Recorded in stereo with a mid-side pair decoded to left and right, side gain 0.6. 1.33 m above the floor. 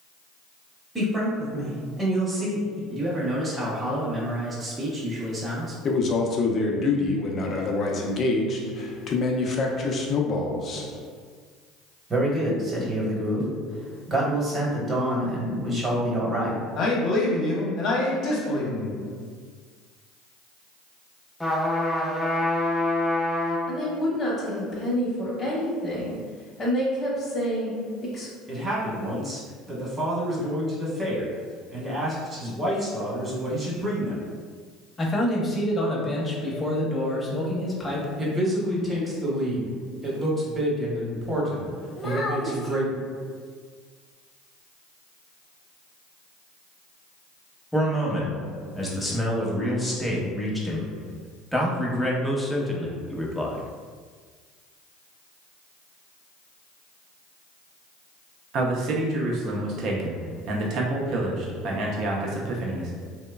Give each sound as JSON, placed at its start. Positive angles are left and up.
{"t": 0.9, "sound": "a woman speaking", "azimuth_deg": -20, "distance_m": 0.9}
{"t": 2.9, "sound": "a man speaking", "azimuth_deg": -20, "distance_m": 0.7}
{"t": 5.8, "sound": "a man speaking", "azimuth_deg": 40, "distance_m": 0.5}
{"t": 12.1, "sound": "a man speaking", "azimuth_deg": -30, "distance_m": 1.0}
{"t": 16.8, "sound": "a man speaking", "azimuth_deg": 55, "distance_m": 1.0}
{"t": 21.4, "sound": "a trumpet", "azimuth_deg": 5, "distance_m": 0.8}
{"t": 23.7, "sound": "a woman speaking", "azimuth_deg": 25, "distance_m": 0.9}
{"t": 28.5, "sound": "a man speaking", "azimuth_deg": -30, "distance_m": 1.2}
{"t": 35.0, "sound": "a man speaking", "azimuth_deg": 20, "distance_m": 0.8}
{"t": 38.2, "sound": "a man speaking", "azimuth_deg": -25, "distance_m": 1.0}
{"t": 42.0, "sound": "a child speaking", "azimuth_deg": 30, "distance_m": 0.8}
{"t": 47.7, "sound": "a man speaking", "azimuth_deg": 5, "distance_m": 0.8}
{"t": 52.2, "sound": "a man speaking", "azimuth_deg": 5, "distance_m": 0.5}
{"t": 58.5, "sound": "a man speaking", "azimuth_deg": -60, "distance_m": 0.6}